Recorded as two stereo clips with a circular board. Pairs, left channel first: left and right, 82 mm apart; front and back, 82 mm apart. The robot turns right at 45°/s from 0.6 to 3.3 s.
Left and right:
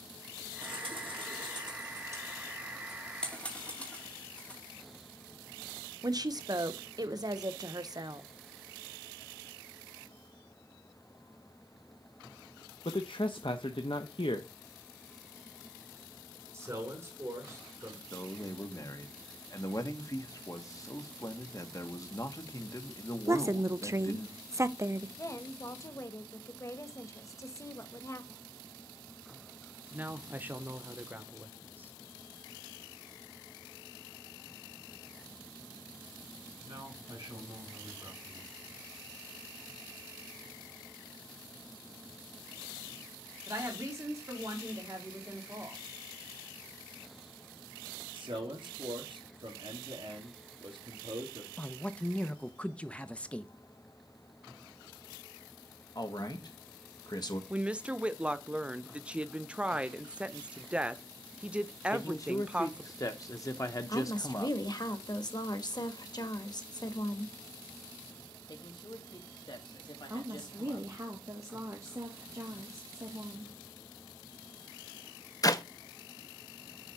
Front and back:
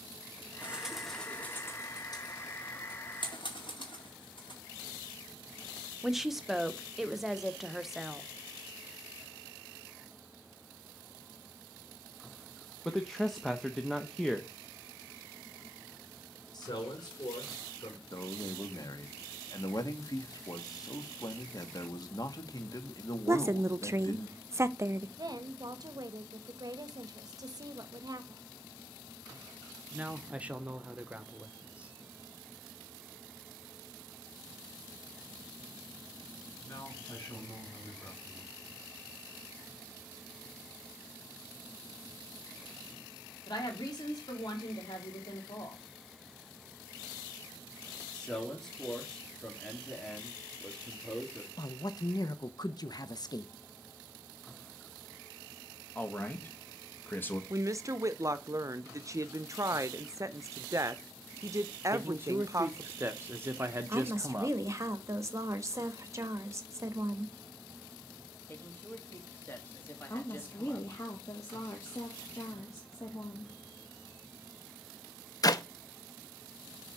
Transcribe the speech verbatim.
When she spoke, it was as if to herself. But the trespasser did not hear. So henceforth, from though they were married, and the wedding feast was so splendid that there was not a kingdom in the world. Blessed little tree sat there. Then Walter waited with the greatest interest to see what would happen. Now I shall know how to grapple with this. Now I shall know how to grapple with this. But I have reasons for wanting to have you within the fall. Selwyn's force, from end to end, was composed of... By what miracle could you have escaped? All right, Chrysaor. When Mister Whitlock learned that she had been tried and sentenced to death, he did everything possible. Steps as if I had just I must come really up. have those large Sèvres jars, said one. Taking two or three steps as if I, I had must just really come have those large Sèvres jars, said one.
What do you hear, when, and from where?
0.6 s a bird: 110° right, 2 m; by 4.6 s 15° left, 2 m
6.0 s a woman speaking: 95° right, 0.7 m
12.8 s a man speaking: 85° left, 0.6 m
16.5 s a man speaking: 35° right, 4.5 m
18.1 s a man speaking: 40° left, 1.3 m
23.3 s a woman speaking: 135° right, 0.5 m
25.2 s a woman speaking: 140° left, 0.9 m
29.9 s a man speaking: 125° right, 0.8 m
36.6 s a man speaking: 60° right, 4 m
43.5 s a woman speaking: 35° right, 2.5 m
48.1 s a man speaking: 80° right, 3 m
51.6 s a man speaking: 15° left, 0.7 m
56.0 s a man speaking: 65° left, 1.5 m
57.5 s a woman speaking: 160° right, 0.6 m
61.9 s a man speaking: 125° left, 0.7 m
63.9 s a woman speaking: 125° left, 1.1 m
68.5 s a man speaking: 65° left, 2 m
70.1 s a woman speaking: 40° right, 1.4 m
75.4 s a clap: 45° left, 0.6 m